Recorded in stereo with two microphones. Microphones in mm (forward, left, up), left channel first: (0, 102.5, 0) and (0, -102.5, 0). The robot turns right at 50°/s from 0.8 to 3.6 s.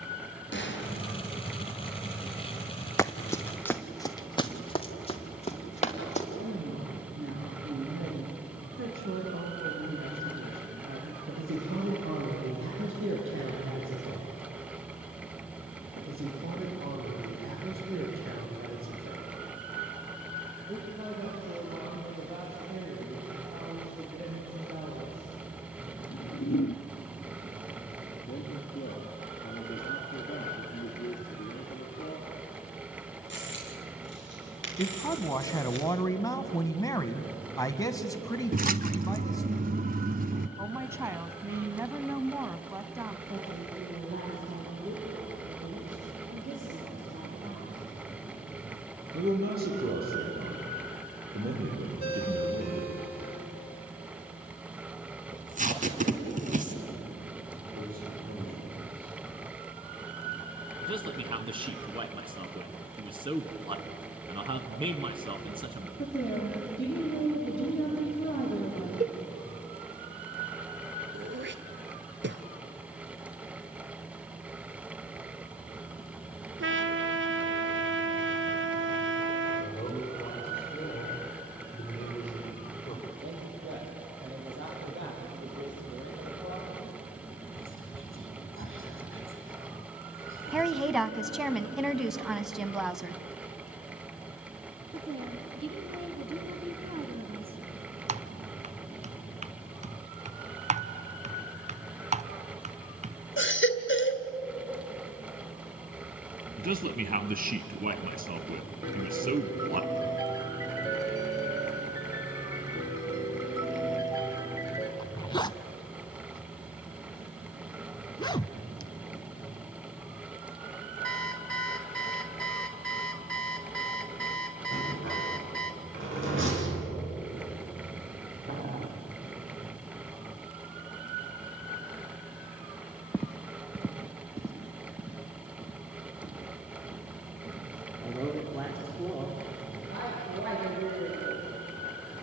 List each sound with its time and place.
0.5 s a gunshot: 65° left (ahead or behind), 2.5 m
3.0 s running footsteps: 15° left (ahead or behind), 1.0 m; by 6.3 s 35° left (ahead or behind), 4 m
6.4 s a woman speaking: 80° right, 6.5 m
11.3 s a man speaking: 75° right (ahead or behind), 6 m
15.9 s a man speaking: 50° right (ahead or behind), 7 m
20.7 s a man speaking: 30° right (ahead or behind), 6 m
26.1 s a whoosh: 80° left, 0.9 m
28.3 s a man speaking: 45° left (ahead or behind), 2 m
33.3 s a dropped coin: 65° right (ahead or behind), 5.5 m
34.8 s a man speaking: 15° left (ahead or behind), 1.5 m
38.5 s a splash: 45° right (ahead or behind), 0.9 m
40.6 s a woman speaking: 10° right (ahead or behind), 1.2 m
43.3 s a woman speaking: 40° right (ahead or behind), 6.5 m
49.1 s a man speaking: 50° right (ahead or behind), 5.5 m
52.0 s a ringtone: 45° left (ahead or behind), 5 m
55.3 s tape being pulled: 40° right (ahead or behind), 2 m
57.8 s a man speaking: 45° right (ahead or behind), 9.5 m
60.8 s a man speaking: 25° right (ahead or behind), 1.8 m
66.0 s a woman speaking: 25° left (ahead or behind), 8 m
69.0 s a cowbell: 40° right (ahead or behind), 1.2 m
71.1 s throat clearing: 60° right (ahead or behind), 1.3 m
76.6 s a trumpet: 75° right (ahead or behind), 1.2 m
79.6 s a man speaking: 30° left (ahead or behind), 6.5 m
83.2 s a man speaking: 60° right (ahead or behind), 7.5 m
87.5 s whispering: 80° right, 5 m
90.5 s a woman speaking: centre (ahead or behind), 1.0 m
94.9 s a woman speaking: 25° right (ahead or behind), 2 m
98.1 s typing on a keyboard: 35° right (ahead or behind), 0.7 m
103.4 s a baby crying: 70° left (ahead or behind), 1.7 m
106.6 s a man speaking: 45° right (ahead or behind), 1.5 m
108.8 s a piano: 15° right (ahead or behind), 1.6 m
115.0 s a zipper: 20° left (ahead or behind), 0.7 m
121.0 s an alarm clock: 5° left (ahead or behind), 1.9 m
124.7 s a rattle: 75° right (ahead or behind), 9 m
128.5 s boiling: 45° right (ahead or behind), 3 m
133.1 s footsteps: 10° left (ahead or behind), 0.7 m; by 137.7 s 20° right (ahead or behind), 7.5 m
138.0 s a man speaking: 10° right (ahead or behind), 3 m
139.9 s a woman speaking: 70° right (ahead or behind), 5 m